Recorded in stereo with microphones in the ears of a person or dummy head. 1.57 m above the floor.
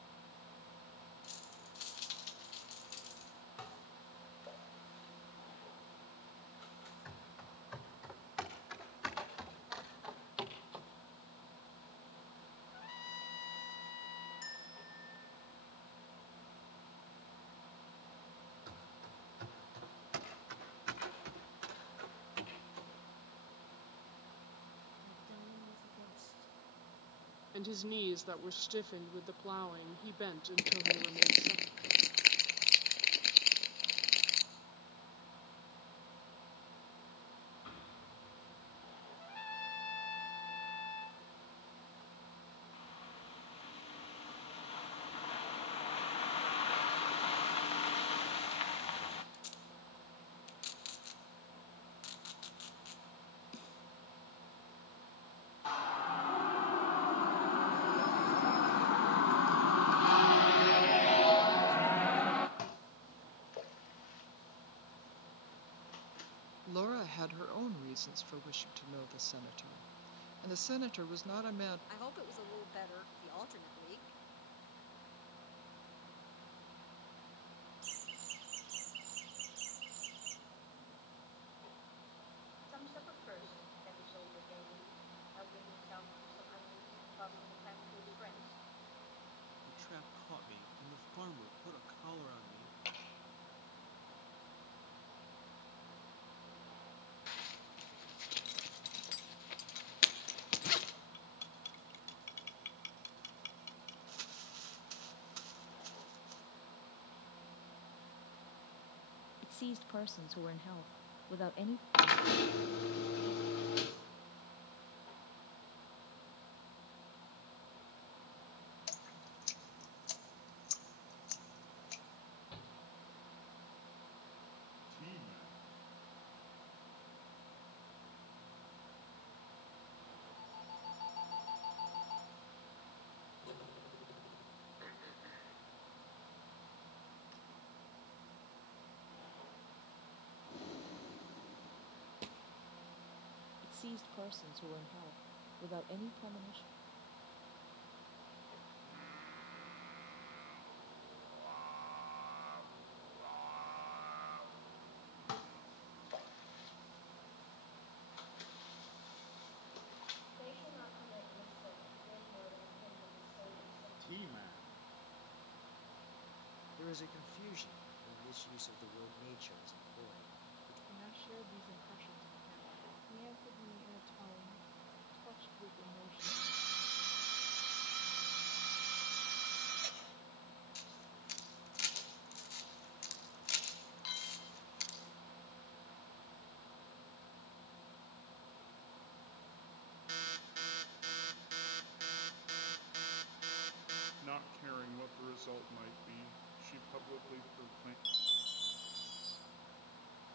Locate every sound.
1.2 s keys jangling: 75° left (ahead or behind), 3 m; by 3.4 s 55° left (ahead or behind), 1.5 m
3.6 s dishes clattering: 10° left (ahead or behind), 5 m
7.0 s running footsteps: 5° left (ahead or behind), 4.5 m; by 10.9 s 5° right (ahead or behind), 3 m
12.7 s a trumpet: 70° left (ahead or behind), 1.3 m
14.4 s a bell: 40° left (ahead or behind), 6.5 m
18.7 s running footsteps: 40° right (ahead or behind), 3 m; by 22.9 s 60° right (ahead or behind), 5 m
25.0 s a woman speaking: 75° right (ahead or behind), 2 m
27.5 s a woman speaking: 20° right (ahead or behind), 0.7 m
30.6 s crushing: 45° left (ahead or behind), 0.6 m
37.6 s an explosion: 80° left, 8.5 m
39.2 s a trumpet: 10° left (ahead or behind), 3 m
42.7 s a bird: 30° left (ahead or behind), 1.7 m
49.3 s tape being pulled: 80° left, 2 m
53.5 s a snare drum: 40° left (ahead or behind), 3 m
55.6 s a siren: 35° left (ahead or behind), 5 m; by 62.5 s 5° left (ahead or behind), 2.5 m
62.6 s dishes clattering: 40° left (ahead or behind), 1.1 m
66.7 s a woman speaking: 75° right (ahead or behind), 0.7 m
71.9 s a woman speaking: 65° left (ahead or behind), 0.7 m
77.8 s laughter: 65° right (ahead or behind), 0.5 m
82.7 s a woman speaking: 10° left (ahead or behind), 5 m
89.7 s a man speaking: 65° right (ahead or behind), 0.7 m
92.8 s a clap: 35° left (ahead or behind), 6.5 m
97.3 s a zipper: 45° left (ahead or behind), 1.1 m
101.1 s cutlery clinking: 10° left (ahead or behind), 1.2 m
104.1 s crumpling: 70° right (ahead or behind), 2 m
109.4 s a woman speaking: 60° left (ahead or behind), 0.7 m
111.9 s a drill: 55° left (ahead or behind), 1.9 m
118.9 s dripping: 50° left (ahead or behind), 0.7 m
122.5 s a shout: 25° left (ahead or behind), 4.5 m
124.9 s a man speaking: 55° right (ahead or behind), 2 m
130.4 s a phone ringing: 50° left (ahead or behind), 1.0 m
133.4 s cutlery clinking: 65° left (ahead or behind), 3.5 m
134.8 s throat clearing: 15° right (ahead or behind), 2.5 m
140.5 s breathing: 30° left (ahead or behind), 2.5 m
142.2 s a thud: 35° right (ahead or behind), 1.4 m
143.6 s a woman speaking: 20° right (ahead or behind), 0.6 m
148.8 s singing: 60° right (ahead or behind), 1.6 m
155.3 s dishes clattering: 65° left (ahead or behind), 1.3 m
160.4 s a woman speaking: 25° left (ahead or behind), 7.5 m
164.0 s a man speaking: 20° right (ahead or behind), 1.7 m
166.8 s a man speaking: 60° left (ahead or behind), 0.9 m
170.9 s a woman speaking: 5° right (ahead or behind), 0.7 m
176.2 s a drill: 50° right (ahead or behind), 5.5 m
180.8 s a camera shutter: 50° left (ahead or behind), 3 m
184.1 s a clink: 50° left (ahead or behind), 0.7 m
190.1 s an alarm: 35° right (ahead or behind), 2 m
194.2 s a man speaking: 50° right (ahead or behind), 1.4 m
198.1 s a chime: centre (ahead or behind), 2.5 m